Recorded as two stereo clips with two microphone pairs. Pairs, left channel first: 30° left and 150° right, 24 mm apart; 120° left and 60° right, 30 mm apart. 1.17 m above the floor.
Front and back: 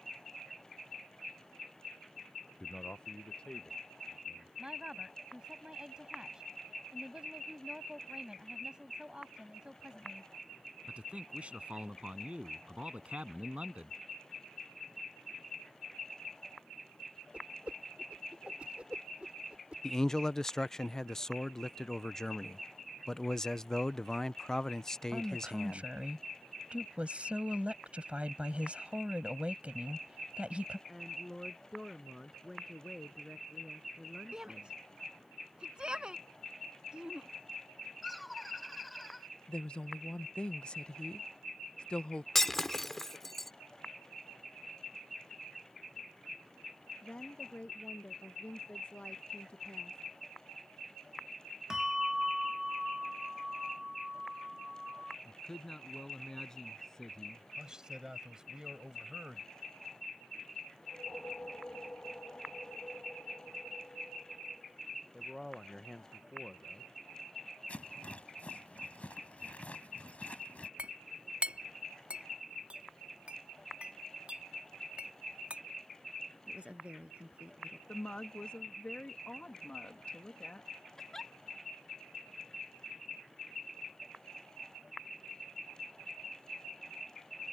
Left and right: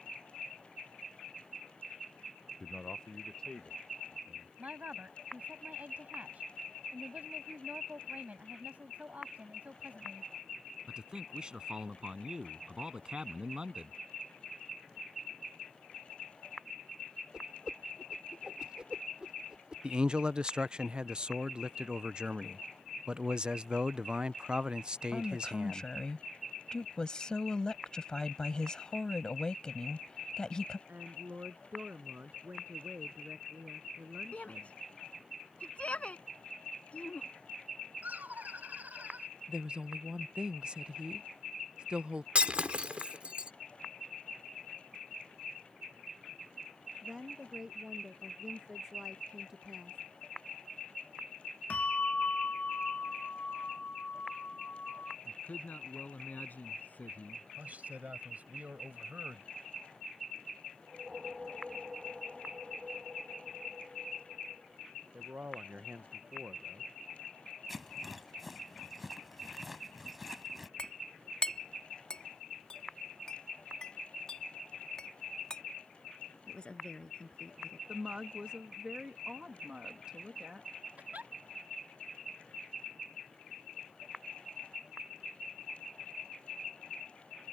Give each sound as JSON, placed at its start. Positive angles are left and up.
{"t": 2.6, "sound": "a man speaking", "azimuth_deg": 55}
{"t": 4.6, "sound": "a woman speaking", "azimuth_deg": -90}
{"t": 10.9, "sound": "a man speaking", "azimuth_deg": -120}
{"t": 17.3, "sound": "a whoosh", "azimuth_deg": -120}
{"t": 19.8, "sound": "a man speaking", "azimuth_deg": -25}
{"t": 25.1, "sound": "a woman speaking", "azimuth_deg": 180}
{"t": 30.9, "sound": "a woman speaking", "azimuth_deg": -55}
{"t": 34.3, "sound": "a shout", "azimuth_deg": 160}
{"t": 38.0, "sound": "laughter", "azimuth_deg": -60}
{"t": 39.5, "sound": "a woman speaking", "azimuth_deg": -10}
{"t": 42.4, "sound": "breaking glass", "azimuth_deg": -40}
{"t": 47.0, "sound": "a woman speaking", "azimuth_deg": 5}
{"t": 51.7, "sound": "a bell", "azimuth_deg": 145}
{"t": 55.2, "sound": "a man speaking", "azimuth_deg": 95}
{"t": 57.6, "sound": "a man speaking", "azimuth_deg": -90}
{"t": 60.8, "sound": "a whoosh", "azimuth_deg": 15}
{"t": 65.1, "sound": "a man speaking", "azimuth_deg": -50}
{"t": 67.7, "sound": "a rattle", "azimuth_deg": 25}
{"t": 70.8, "sound": "a clink", "azimuth_deg": 180}
{"t": 76.5, "sound": "a woman speaking", "azimuth_deg": 175}
{"t": 77.9, "sound": "a woman speaking", "azimuth_deg": -5}
{"t": 81.0, "sound": "a giggle", "azimuth_deg": -40}